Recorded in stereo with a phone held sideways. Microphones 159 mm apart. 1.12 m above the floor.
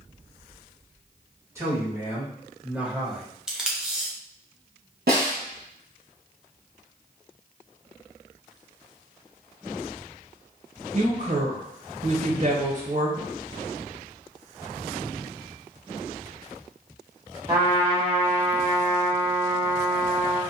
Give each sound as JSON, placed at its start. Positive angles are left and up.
{"t": 1.6, "sound": "a man speaking", "side_deg": -15, "distance_m": 1.5}
{"t": 3.5, "sound": "tape being pulled", "side_deg": -5, "distance_m": 0.6}
{"t": 5.1, "sound": "a snare drum", "side_deg": -75, "distance_m": 1.0}
{"t": 10.9, "sound": "a woman speaking", "side_deg": -45, "distance_m": 0.7}
{"t": 17.5, "sound": "a trumpet", "side_deg": -15, "distance_m": 1.2}